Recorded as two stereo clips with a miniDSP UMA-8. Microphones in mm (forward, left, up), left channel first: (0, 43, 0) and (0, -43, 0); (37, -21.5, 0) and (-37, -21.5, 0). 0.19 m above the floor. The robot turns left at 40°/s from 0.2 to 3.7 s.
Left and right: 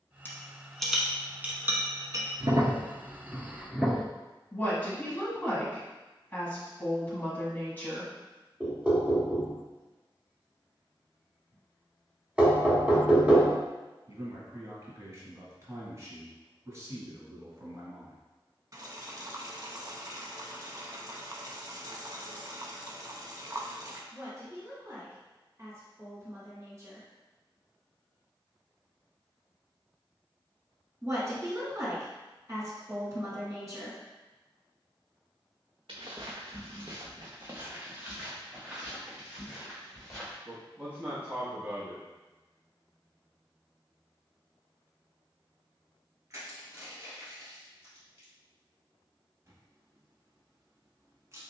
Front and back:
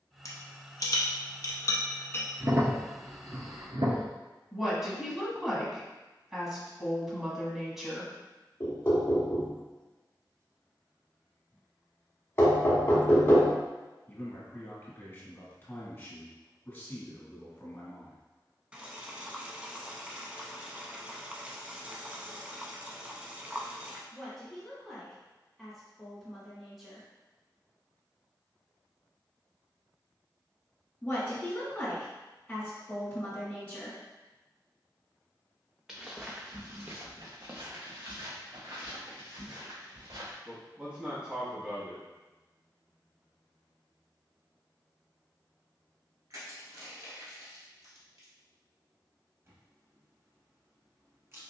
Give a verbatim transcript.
"What did he look like?" asked Old Mother Nature. Even my preoccupation about the time machine receded a little from my mind. "What did he look like?" asked Old Mother Nature. "What did he look like?" asked Old Mother Nature. Well, let's not talk about it.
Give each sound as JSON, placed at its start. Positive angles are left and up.
{"t": 0.2, "sound": "a rattle", "azimuth_deg": 25, "distance_m": 0.7}
{"t": 2.4, "sound": "a crack", "azimuth_deg": -125, "distance_m": 0.7}
{"t": 4.5, "sound": "a woman speaking", "azimuth_deg": 105, "distance_m": 1.3}
{"t": 8.6, "sound": "knocking", "azimuth_deg": -20, "distance_m": 0.9}
{"t": 14.1, "sound": "a man speaking", "azimuth_deg": -55, "distance_m": 1.5}
{"t": 18.7, "sound": "boiling", "azimuth_deg": -110, "distance_m": 0.6}
{"t": 24.1, "sound": "a woman speaking", "azimuth_deg": -95, "distance_m": 1.7}
{"t": 31.0, "sound": "a woman speaking", "azimuth_deg": -70, "distance_m": 1.6}
{"t": 35.9, "sound": "footsteps", "azimuth_deg": -95, "distance_m": 1.0}
{"t": 40.5, "sound": "a man speaking", "azimuth_deg": -125, "distance_m": 1.0}
{"t": 46.3, "sound": "crushing", "azimuth_deg": -145, "distance_m": 1.6}
{"t": 49.5, "sound": "a camera shutter", "azimuth_deg": -140, "distance_m": 1.3}